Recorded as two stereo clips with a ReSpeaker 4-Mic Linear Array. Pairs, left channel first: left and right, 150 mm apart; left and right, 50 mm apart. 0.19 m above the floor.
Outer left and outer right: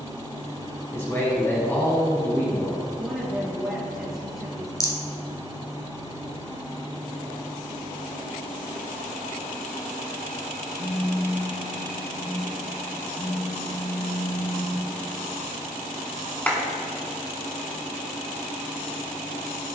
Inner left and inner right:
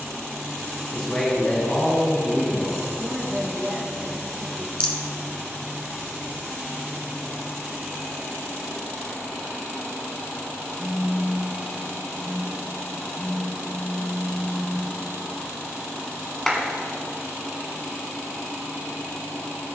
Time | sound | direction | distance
0.9 | a man speaking | 15° left (ahead or behind) | 1.6 m
3.0 | a woman speaking | centre (ahead or behind) | 3 m
4.8 | a rattle | 20° left (ahead or behind) | 1.3 m
10.8 | a phone buzzing | 50° left (ahead or behind) | 2.5 m
16.5 | a clap | 10° left (ahead or behind) | 1.5 m